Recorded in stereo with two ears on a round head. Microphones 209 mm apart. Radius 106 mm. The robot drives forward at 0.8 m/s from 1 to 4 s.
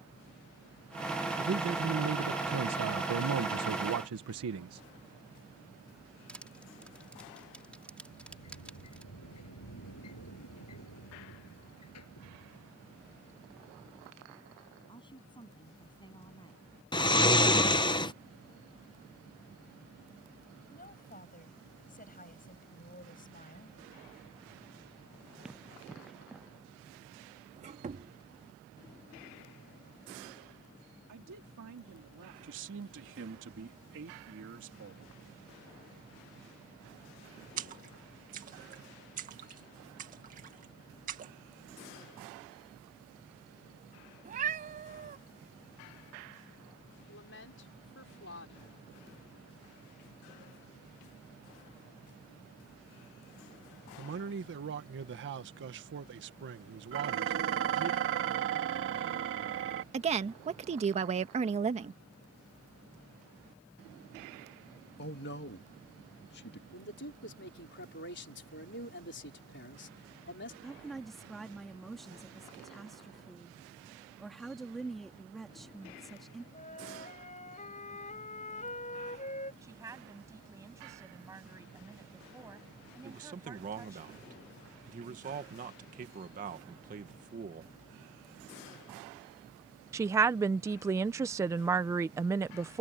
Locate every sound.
1.4 s a man speaking: 45° right (ahead or behind); by 4.9 s 70° right (ahead or behind)
6.3 s crushing: 5° left (ahead or behind)
8.1 s a sliding door: 80° left
14.9 s a woman speaking: 20° left (ahead or behind)
16.9 s snoring: 20° left (ahead or behind)
20.7 s a woman speaking: 40° left (ahead or behind)
25.4 s running footsteps: 5° right (ahead or behind); by 26.5 s centre (ahead or behind)
27.6 s a squeak: 30° right (ahead or behind)
31.1 s a woman speaking: 75° right (ahead or behind)
32.4 s a man speaking: 55° right (ahead or behind)
37.6 s a splash: 35° right (ahead or behind)
44.2 s a cat meowing: 35° right (ahead or behind)
47.1 s a woman speaking: 60° left (ahead or behind)
54.0 s a man speaking: 55° right (ahead or behind)
56.9 s dishes clattering: 60° right (ahead or behind)
59.9 s a woman speaking: 30° right (ahead or behind)
65.0 s a man speaking: 45° left (ahead or behind)
66.7 s a man speaking: 55° left (ahead or behind)
70.6 s a woman speaking: centre (ahead or behind)
76.5 s a flute: 30° left (ahead or behind)
79.6 s a woman speaking: 15° right (ahead or behind)
83.0 s a man speaking: 35° right (ahead or behind)
89.9 s a woman speaking: 10° right (ahead or behind)